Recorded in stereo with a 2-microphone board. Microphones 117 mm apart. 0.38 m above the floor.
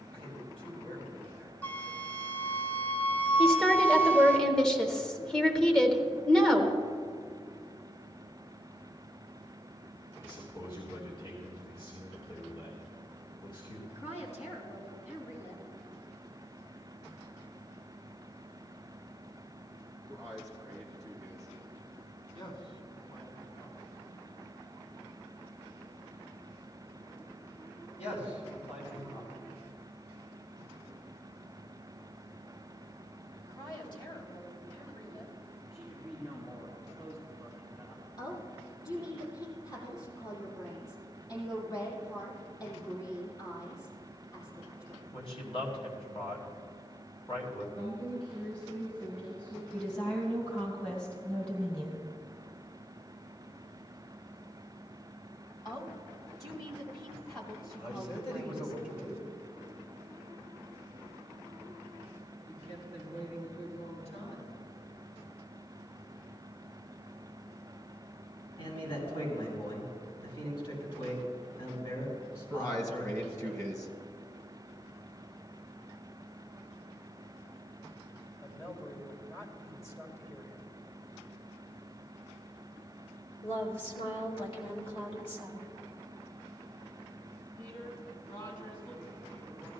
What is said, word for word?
He started at the word ambitious. He repeated, "No." I suppose you're going to take him to the casino to play roulette. Looks cute. Cry of terror on every level. Your eyes create too innocent. Yes. Yes. Cry of terror on every level. She could read no more. Close the book now. Oh, do you need the pink pebbles to call your brains? And your red heart and green eyes? Asked the actor. When she loved him, trod Brightwood. We desire no conquest, no dominion. Oh, do you mean the pink pebbles you call your brains? I said that he was a little bit. You kept them waiting a good long time. Hand me that twig, my boy. The phoenix took the twig, found the bear. Her eyes craneed to his. But Melbury would not even start to hear him. Love smiled like an unclouded sun.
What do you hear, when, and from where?
0.1 s a man speaking: 50° left (ahead or behind), 4.5 m
1.6 s a flute: 15° left (ahead or behind), 0.6 m
3.4 s a woman speaking: 5° left (ahead or behind), 1.2 m
10.2 s a man speaking: 45° left (ahead or behind), 1.8 m
13.9 s a woman speaking: 70° left (ahead or behind), 3 m
20.1 s a man speaking: 75° left (ahead or behind), 3.5 m
22.3 s a man speaking: 40° left (ahead or behind), 2.5 m
28.0 s a man speaking: 70° left (ahead or behind), 4.5 m
33.4 s a woman speaking: 40° left (ahead or behind), 3 m
35.7 s a man speaking: 65° left (ahead or behind), 3.5 m
38.2 s a woman speaking: 35° left (ahead or behind), 5 m
45.1 s a man speaking: 50° left (ahead or behind), 2.5 m
47.8 s a woman speaking: 50° left (ahead or behind), 4 m
49.7 s a woman speaking: 40° left (ahead or behind), 2.5 m
55.6 s a woman speaking: 30° left (ahead or behind), 2 m
57.8 s a man speaking: 45° left (ahead or behind), 2.5 m
62.5 s a woman speaking: 70° left (ahead or behind), 5 m
68.6 s a man speaking: 45° left (ahead or behind), 5 m
72.5 s a man speaking: 25° left (ahead or behind), 1.9 m
78.4 s a man speaking: 25° left (ahead or behind), 2 m
83.4 s a woman speaking: 50° left (ahead or behind), 2.0 m
87.6 s a woman speaking: 40° left (ahead or behind), 3.5 m